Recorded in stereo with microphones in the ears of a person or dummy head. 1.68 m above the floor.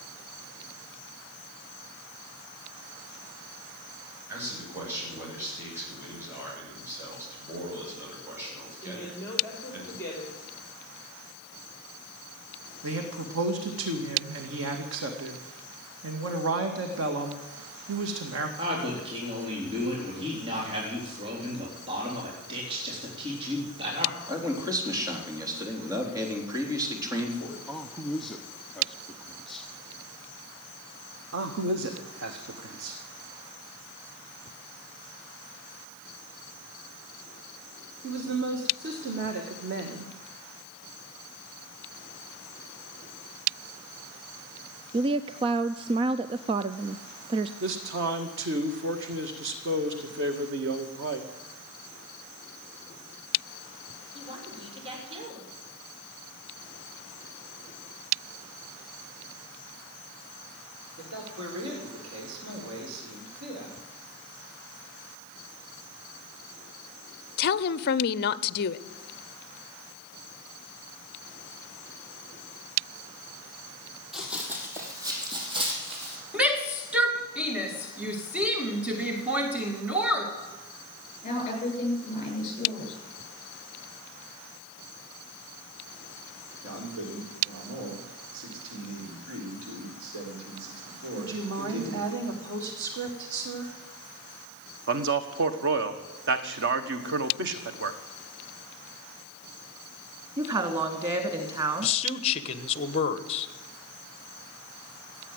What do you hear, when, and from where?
4.3 s a man speaking: 15° right (ahead or behind), 7.5 m
8.8 s a woman speaking: 15° left (ahead or behind), 4 m
12.8 s a man speaking: 75° right (ahead or behind), 2.0 m
18.6 s a man speaking: 30° right (ahead or behind), 4 m
24.3 s a man speaking: 20° right (ahead or behind), 4 m
27.7 s a man speaking: centre (ahead or behind), 0.9 m
31.3 s a man speaking: 75° right (ahead or behind), 1.1 m
38.0 s a woman speaking: 60° right (ahead or behind), 1.7 m
44.9 s a woman speaking: 30° right (ahead or behind), 0.5 m
47.6 s a man speaking: 65° right (ahead or behind), 1.9 m
54.1 s a woman speaking: 30° right (ahead or behind), 6 m
61.0 s a man speaking: 85° right, 4.5 m
67.4 s a woman speaking: 55° left (ahead or behind), 0.7 m
74.1 s running footsteps: centre (ahead or behind), 3.5 m; by 76.2 s 35° right (ahead or behind), 5 m
76.3 s a shout: 5° right (ahead or behind), 2.5 m
81.2 s a woman speaking: 35° left (ahead or behind), 9 m
86.6 s a man speaking: 80° right, 5 m
91.2 s a woman speaking: 70° right (ahead or behind), 3.5 m
94.9 s a man speaking: 65° right (ahead or behind), 1.3 m
100.4 s a woman speaking: 30° right (ahead or behind), 2.5 m
101.8 s a man speaking: 35° left (ahead or behind), 1.3 m